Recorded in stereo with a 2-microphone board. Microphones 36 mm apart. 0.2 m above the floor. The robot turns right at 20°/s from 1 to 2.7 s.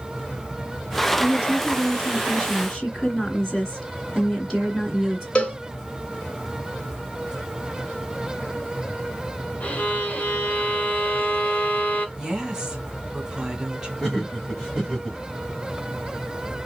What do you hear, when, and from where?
1.2 s a woman speaking: 25° right, 2 m; by 5.2 s 5° left, 2 m
5.3 s a cowbell: 25° left (ahead or behind), 1.7 m
9.6 s a violin: 45° left (ahead or behind), 1.2 m
12.2 s a woman speaking: 15° right (ahead or behind), 2.0 m
14.0 s laughter: 5° right (ahead or behind), 1.7 m